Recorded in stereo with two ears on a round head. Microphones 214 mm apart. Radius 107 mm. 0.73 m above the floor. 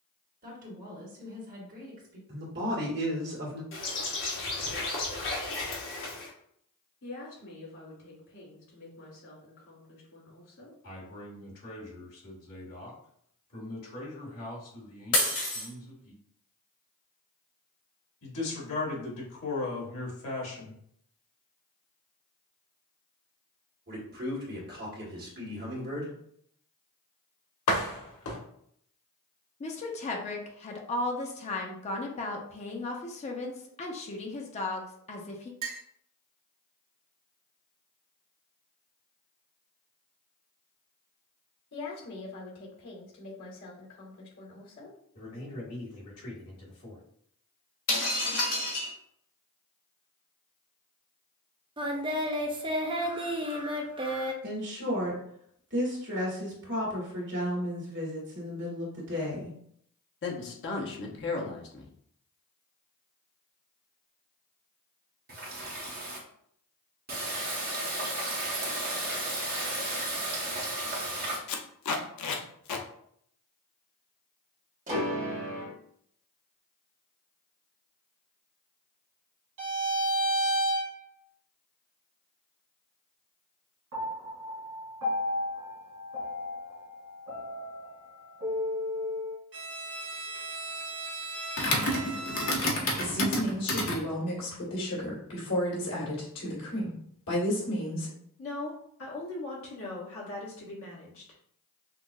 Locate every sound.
0.4 s a woman speaking: 35° right (ahead or behind), 1.5 m
2.3 s a man speaking: 45° right (ahead or behind), 1.8 m
3.7 s a bird: 55° left (ahead or behind), 1.2 m
7.0 s a woman speaking: 60° left (ahead or behind), 2 m
10.8 s a man speaking: 70° left (ahead or behind), 2 m
15.1 s breaking glass: 75° left (ahead or behind), 1.9 m
18.2 s a man speaking: 60° left (ahead or behind), 1.7 m
23.9 s a man speaking: 40° right (ahead or behind), 1.5 m
27.7 s a door slam: 65° left (ahead or behind), 1.1 m
29.6 s a woman speaking: 30° left (ahead or behind), 0.6 m
35.6 s a clink: 75° right (ahead or behind), 1.6 m
41.7 s a woman speaking: 70° left (ahead or behind), 2 m
45.1 s a man speaking: 70° left (ahead or behind), 2 m
47.9 s breaking glass: 65° left (ahead or behind), 1.4 m
51.8 s singing: 20° right (ahead or behind), 0.5 m
54.4 s a woman speaking: 50° right (ahead or behind), 2.0 m
60.2 s a man speaking: 50° left (ahead or behind), 1.0 m
65.3 s a running tap: 40° right (ahead or behind), 1.1 m
71.5 s tape being pulled: 90° left, 0.7 m
74.9 s a piano: 30° right (ahead or behind), 1.5 m
79.6 s a violin: 55° right (ahead or behind), 1.7 m
83.9 s a piano: 80° right, 1.9 m
89.5 s a violin: 50° right (ahead or behind), 0.6 m
91.6 s typing on a keyboard: 55° left (ahead or behind), 1.0 m
93.0 s a woman speaking: 75° left (ahead or behind), 2 m
98.4 s a woman speaking: 60° left (ahead or behind), 1.3 m